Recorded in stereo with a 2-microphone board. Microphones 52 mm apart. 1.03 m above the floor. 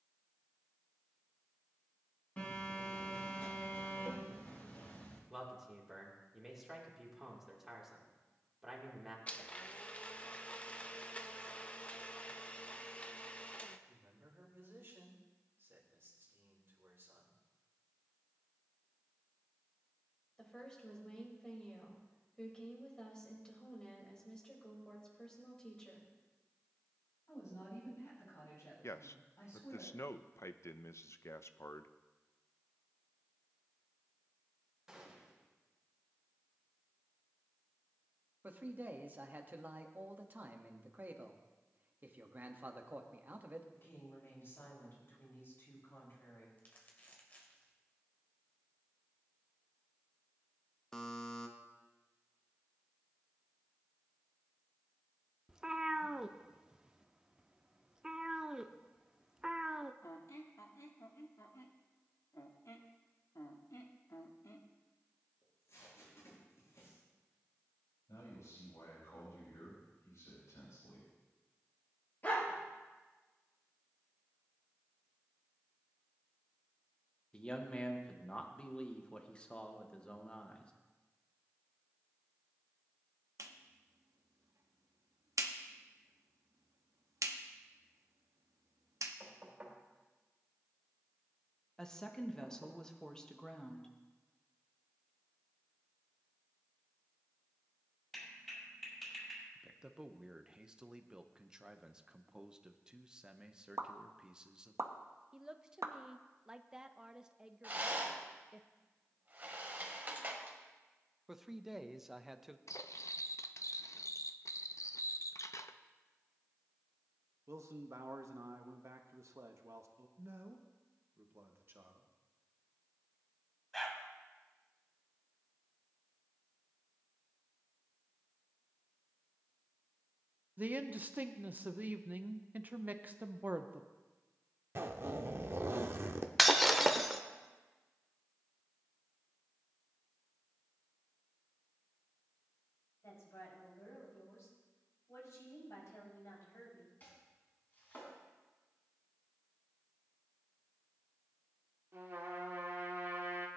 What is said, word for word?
Well, continued Burn, you may strike a few poems that are tiresome, but I mean the math of them. Remember her position, said Missus Dean to her son. The first was Wang Fengyao, who came with us into Honan as Mister Goforth's personal teacher. Yes, but this note, piped in Missus Gaspard. For three days I had to lie all the time in the cradle. If your grandfather caught me out of it... The king remained silent between these two contrary... Now you'll see why I called you here, he said tensely. The young man could not believe what he saw with his own eyes. A second vessel was forced aground. Picked up a weird, hastily built contrivance composed of two semicircular pieces of... He looks to me like that artist Edgar Poe, if... For three days I had to... Wilson, Bowers, and I went back to the sledge whilst... No, replied the child. The indistinctness of evening intermixed and blurred them. That's a bright little girl of yours. What did she mean by telling you not to hurt me?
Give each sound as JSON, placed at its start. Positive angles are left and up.
{"t": 2.4, "sound": "a phone buzzing", "side_deg": 30, "distance_m": 6.0}
{"t": 5.3, "sound": "a man speaking", "side_deg": -5, "distance_m": 3.0}
{"t": 9.3, "sound": "a blender", "side_deg": 25, "distance_m": 0.7}
{"t": 13.9, "sound": "a man speaking", "side_deg": -45, "distance_m": 3.5}
{"t": 20.4, "sound": "a woman speaking", "side_deg": 15, "distance_m": 4.0}
{"t": 27.3, "sound": "a woman speaking", "side_deg": 70, "distance_m": 7.0}
{"t": 28.8, "sound": "a man speaking", "side_deg": 60, "distance_m": 0.5}
{"t": 34.9, "sound": "a gunshot", "side_deg": -10, "distance_m": 3.0}
{"t": 38.4, "sound": "a man speaking", "side_deg": -35, "distance_m": 1.3}
{"t": 43.7, "sound": "a woman speaking", "side_deg": 45, "distance_m": 5.0}
{"t": 46.6, "sound": "crumpling", "side_deg": 35, "distance_m": 2.5}
{"t": 50.9, "sound": "a buzzer", "side_deg": 10, "distance_m": 1.1}
{"t": 55.5, "sound": "a cat meowing", "side_deg": -15, "distance_m": 0.5}
{"t": 60.0, "sound": "a squeak", "side_deg": 75, "distance_m": 1.2}
{"t": 65.4, "sound": "tape being pulled", "side_deg": 65, "distance_m": 7.0}
{"t": 68.1, "sound": "a man speaking", "side_deg": 80, "distance_m": 5.0}
{"t": 72.2, "sound": "a dog barking", "side_deg": 40, "distance_m": 5.0}
{"t": 77.3, "sound": "a man speaking", "side_deg": 20, "distance_m": 1.3}
{"t": 83.4, "sound": "a clap", "side_deg": -90, "distance_m": 1.1}
{"t": 89.2, "sound": "knocking", "side_deg": -35, "distance_m": 3.0}
{"t": 91.8, "sound": "a woman speaking", "side_deg": 15, "distance_m": 1.4}
{"t": 98.1, "sound": "a clap", "side_deg": 5, "distance_m": 4.5}
{"t": 99.5, "sound": "a man speaking", "side_deg": -15, "distance_m": 0.8}
{"t": 103.8, "sound": "a pop", "side_deg": -65, "distance_m": 0.9}
{"t": 105.3, "sound": "a woman speaking", "side_deg": -15, "distance_m": 0.7}
{"t": 107.6, "sound": "a rattle", "side_deg": -35, "distance_m": 2.5}
{"t": 111.3, "sound": "a man speaking", "side_deg": -5, "distance_m": 0.7}
{"t": 112.7, "sound": "cutlery clinking", "side_deg": 70, "distance_m": 0.5}
{"t": 117.5, "sound": "a man speaking", "side_deg": -70, "distance_m": 1.1}
{"t": 120.2, "sound": "a man speaking", "side_deg": -50, "distance_m": 1.3}
{"t": 123.7, "sound": "a dog barking", "side_deg": 5, "distance_m": 1.7}
{"t": 130.6, "sound": "a man speaking", "side_deg": -35, "distance_m": 0.7}
{"t": 134.8, "sound": "a zipper", "side_deg": -50, "distance_m": 0.8}
{"t": 136.4, "sound": "breaking glass", "side_deg": 0, "distance_m": 0.8}
{"t": 143.0, "sound": "a woman speaking", "side_deg": 70, "distance_m": 5.5}
{"t": 147.0, "sound": "chopping", "side_deg": 35, "distance_m": 4.5}
{"t": 151.9, "sound": "a trumpet", "side_deg": -50, "distance_m": 2.0}